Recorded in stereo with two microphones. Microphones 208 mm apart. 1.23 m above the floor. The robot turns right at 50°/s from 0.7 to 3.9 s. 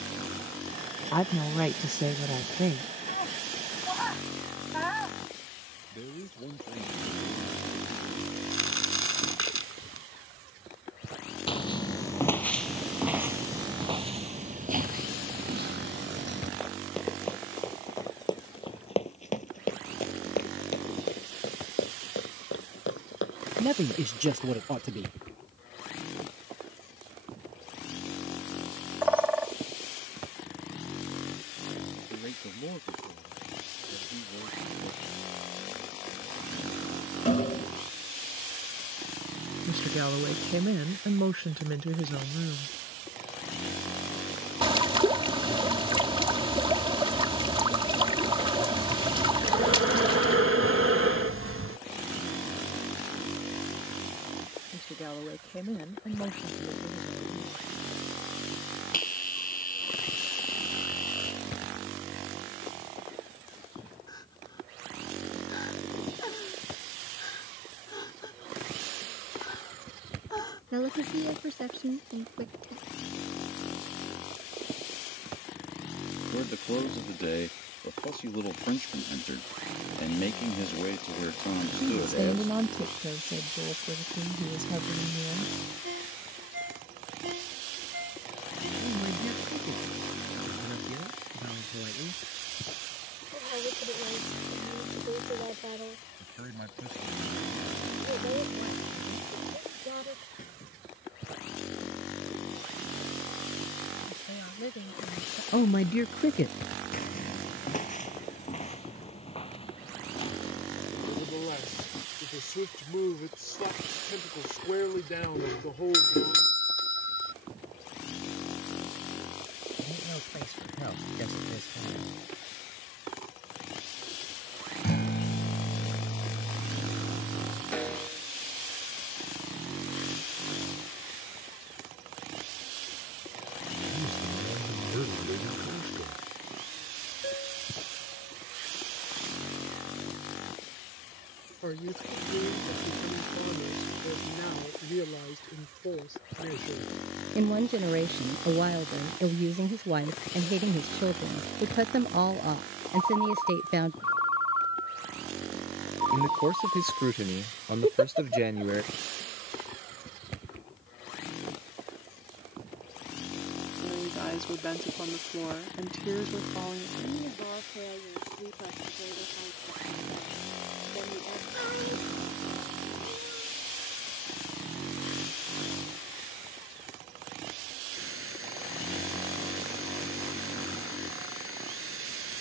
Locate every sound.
1.1 s a woman speaking: 160° left; by 2.9 s 115° right
3.0 s a scream: 45° left (ahead or behind); by 5.2 s centre (ahead or behind)
5.9 s a man speaking: 35° left (ahead or behind)
8.2 s a crack: 80° right
11.5 s footsteps: 25° left (ahead or behind); by 16.5 s 60° right (ahead or behind)
16.6 s running footsteps: centre (ahead or behind); by 24.6 s 70° left (ahead or behind)
23.6 s a man speaking: 35° right (ahead or behind)
29.0 s a bird: 10° right (ahead or behind)
32.0 s a man speaking: 75° left (ahead or behind)
37.2 s hammering: 35° left (ahead or behind)
39.7 s a woman speaking: 80° right
44.6 s a bird: 25° right (ahead or behind)
49.4 s breathing: 75° right (ahead or behind)
54.7 s a woman speaking: 5° left (ahead or behind)
58.9 s a bell: 40° left (ahead or behind)
64.1 s crying: 20° left (ahead or behind)
70.7 s a woman speaking: 75° right (ahead or behind)
76.3 s a man speaking: 40° left (ahead or behind)
81.8 s a woman speaking: 20° right (ahead or behind)
85.8 s a ringtone: 65° right (ahead or behind)
88.8 s a man speaking: 65° right (ahead or behind)
93.3 s a woman speaking: 35° right (ahead or behind)
96.2 s a man speaking: 60° right (ahead or behind)
98.0 s a woman speaking: 60° right (ahead or behind)
100.4 s a squeak: 40° left (ahead or behind)
104.1 s a woman speaking: 75° left (ahead or behind)
105.5 s a man speaking: 50° left (ahead or behind)
106.9 s footsteps: 40° left (ahead or behind); by 112.0 s 20° left (ahead or behind)
111.0 s a man speaking: 40° left (ahead or behind)
115.3 s a doorbell: 65° left (ahead or behind)
119.8 s a man speaking: 60° left (ahead or behind)
124.8 s a guitar: 50° left (ahead or behind)
127.7 s a snare drum: 5° left (ahead or behind)
133.9 s a man speaking: 80° right
137.2 s a piano: 65° left (ahead or behind)
141.6 s a woman speaking: 65° left (ahead or behind)
147.3 s a woman speaking: 50° right (ahead or behind)
152.9 s a ringtone: 20° right (ahead or behind)
156.1 s a man speaking: 45° right (ahead or behind)
157.8 s a giggle: 25° right (ahead or behind)
163.8 s a woman speaking: 5° left (ahead or behind)
167.0 s a woman speaking: 45° left (ahead or behind)
171.5 s a cat meowing: 65° right (ahead or behind)
177.9 s a hiss: 80° right